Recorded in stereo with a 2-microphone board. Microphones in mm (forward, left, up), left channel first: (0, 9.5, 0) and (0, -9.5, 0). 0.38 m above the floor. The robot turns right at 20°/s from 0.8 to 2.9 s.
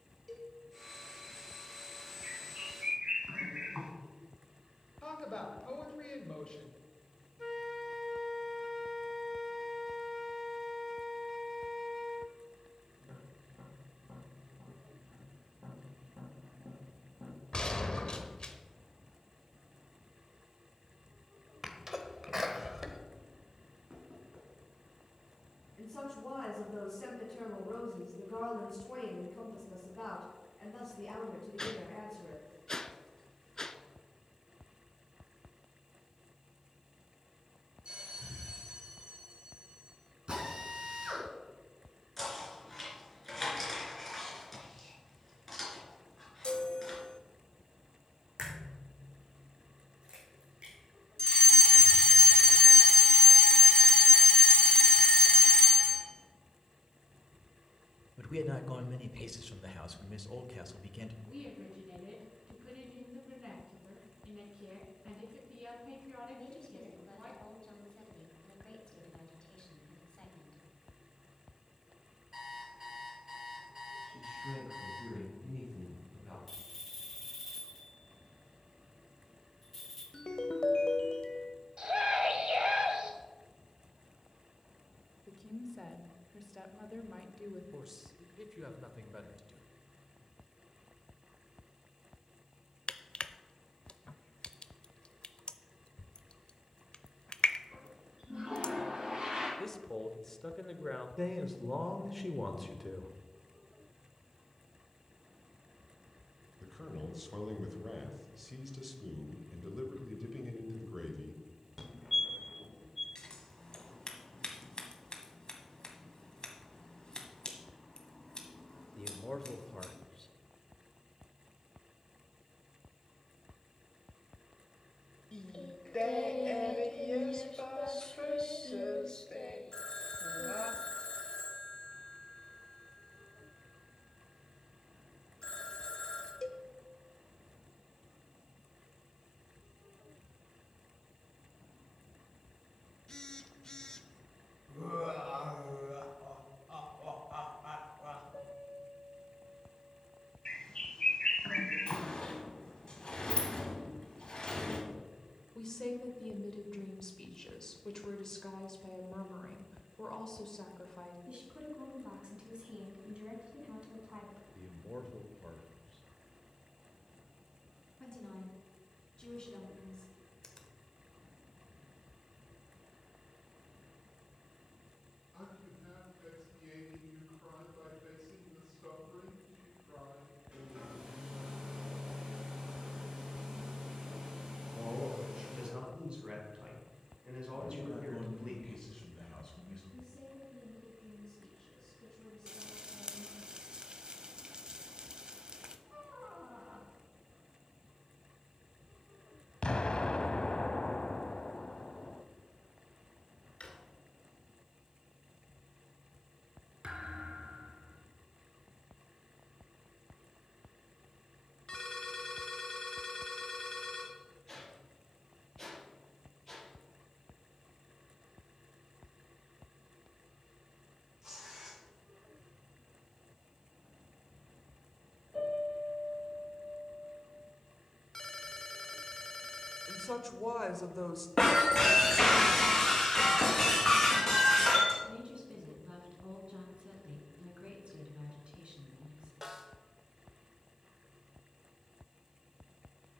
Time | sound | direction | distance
0.3 | a cowbell | 5° right (ahead or behind) | 2.5 m
2.2 | a bird | 75° right (ahead or behind) | 2.5 m
5.0 | a woman speaking | 50° left (ahead or behind) | 2.0 m
7.4 | a flute | 5° right (ahead or behind) | 1.0 m
13.0 | tapping | 80° right | 4 m
17.5 | a gunshot | 50° left (ahead or behind) | 1.2 m
21.6 | a sneeze | 20° right (ahead or behind) | 1.5 m
23.9 | knocking | 70° right (ahead or behind) | 3.5 m
25.8 | a woman speaking | 20° left (ahead or behind) | 2.5 m
31.6 | a whoosh | 35° left (ahead or behind) | 0.7 m
37.9 | a bell | 80° right | 5 m
40.3 | a drill | 60° right (ahead or behind) | 4 m
42.2 | knocking | centre (ahead or behind) | 4 m
46.4 | a chime | 65° left (ahead or behind) | 0.8 m
48.4 | a crack | 65° right (ahead or behind) | 4 m
51.2 | a fire alarm | 45° left (ahead or behind) | 3 m
58.2 | a man speaking | 20° right (ahead or behind) | 0.9 m
61.2 | a woman speaking | 50° right (ahead or behind) | 4.5 m
66.3 | a woman speaking | 50° left (ahead or behind) | 2.5 m
72.3 | an alarm clock | 25° right (ahead or behind) | 4.5 m
74.1 | a man speaking | 30° right (ahead or behind) | 2.5 m
76.5 | a bell | 15° left (ahead or behind) | 2.5 m
80.1 | a ringtone | 45° left (ahead or behind) | 0.8 m
81.8 | a scream | 55° right (ahead or behind) | 2.5 m
85.3 | a woman speaking | centre (ahead or behind) | 1.0 m
87.7 | a man speaking | 20° right (ahead or behind) | 0.9 m
92.9 | crushing | 60° left (ahead or behind) | 0.5 m
97.7 | a toilet flushing | 65° right (ahead or behind) | 6 m
99.6 | a man speaking | 20° left (ahead or behind) | 0.8 m
101.2 | a man speaking | 5° right (ahead or behind) | 0.9 m
106.6 | a man speaking | 10° right (ahead or behind) | 1.4 m
111.8 | a fire alarm | 10° right (ahead or behind) | 1.8 m
113.2 | scissors | 45° left (ahead or behind) | 1.8 m
119.0 | a man speaking | 20° left (ahead or behind) | 0.9 m
125.3 | singing | 40° left (ahead or behind) | 0.8 m
129.7 | a phone ringing | 35° left (ahead or behind) | 2 m
136.4 | a cowbell | 25° left (ahead or behind) | 0.8 m
143.1 | a phone buzzing | 30° left (ahead or behind) | 0.7 m
144.7 | laughter | 40° right (ahead or behind) | 2 m
148.3 | a piano | 30° left (ahead or behind) | 2.5 m
150.4 | a bird | 50° left (ahead or behind) | 1.3 m
151.9 | a sliding door | 60° left (ahead or behind) | 2.5 m
155.6 | a woman speaking | 30° left (ahead or behind) | 1.5 m
161.3 | a woman speaking | 70° right (ahead or behind) | 3 m
164.6 | a man speaking | 5° left (ahead or behind) | 0.9 m
168.0 | a woman speaking | 45° left (ahead or behind) | 3 m
170.4 | a finger snap | 35° left (ahead or behind) | 1.5 m
175.3 | a man speaking | 20° right (ahead or behind) | 4 m
180.5 | a hair dryer | 75° right (ahead or behind) | 5 m
184.7 | a man speaking | 60° right (ahead or behind) | 3.5 m
187.5 | a man speaking | 35° left (ahead or behind) | 2.5 m
189.9 | a woman speaking | 40° left (ahead or behind) | 4 m
192.5 | frying | 55° right (ahead or behind) | 0.7 m
195.9 | a squeak | 75° right (ahead or behind) | 1.4 m
199.6 | an explosion | 70° left (ahead or behind) | 0.7 m
203.6 | a drawer | 85° left | 2.5 m
206.8 | a thud | 70° right (ahead or behind) | 1.7 m
211.7 | a ringtone | 45° left (ahead or behind) | 3 m
214.5 | a whoosh | 15° left (ahead or behind) | 4 m
221.2 | tearing paper | 25° right (ahead or behind) | 6 m
225.3 | a piano | centre (ahead or behind) | 4 m
228.1 | a ringtone | 25° left (ahead or behind) | 1.4 m
229.9 | a woman speaking | 5° left (ahead or behind) | 1.0 m
231.4 | breaking glass | 30° left (ahead or behind) | 3 m
235.0 | a woman speaking | 75° right (ahead or behind) | 3.5 m
239.4 | a snare drum | 25° right (ahead or behind) | 1.0 m